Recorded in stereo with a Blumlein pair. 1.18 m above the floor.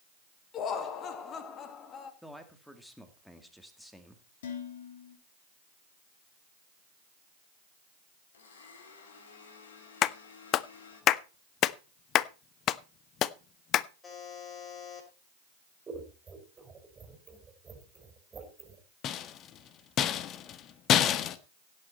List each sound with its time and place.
0.5 s laughter: 30° left, 2.5 m
2.2 s a man speaking: straight ahead, 2.5 m
4.4 s dishes clattering: 60° left, 6.5 m
8.3 s a blender: 65° left, 4.5 m
10.0 s a clap: 30° left, 0.5 m
14.0 s a buzzer: 20° left, 4.5 m
15.9 s scissors: 15° right, 4 m
19.0 s a rattle: 30° left, 1.0 m